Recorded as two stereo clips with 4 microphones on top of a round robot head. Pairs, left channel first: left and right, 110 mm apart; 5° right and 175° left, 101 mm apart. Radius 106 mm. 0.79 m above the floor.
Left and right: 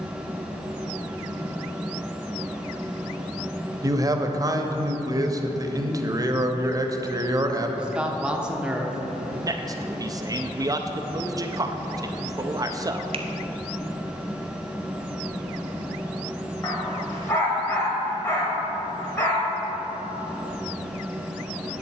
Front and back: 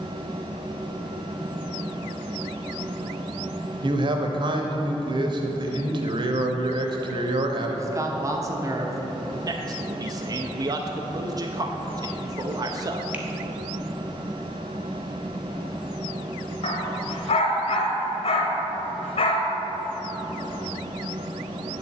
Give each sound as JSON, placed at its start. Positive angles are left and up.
{"t": 3.8, "sound": "a man speaking", "azimuth_deg": -145, "distance_m": 1.0}
{"t": 7.8, "sound": "a man speaking", "azimuth_deg": -165, "distance_m": 1.2}
{"t": 9.4, "sound": "a man speaking", "azimuth_deg": -145, "distance_m": 0.6}
{"t": 13.1, "sound": "a finger snap", "azimuth_deg": -115, "distance_m": 0.9}
{"t": 16.6, "sound": "a dog barking", "azimuth_deg": 15, "distance_m": 1.0}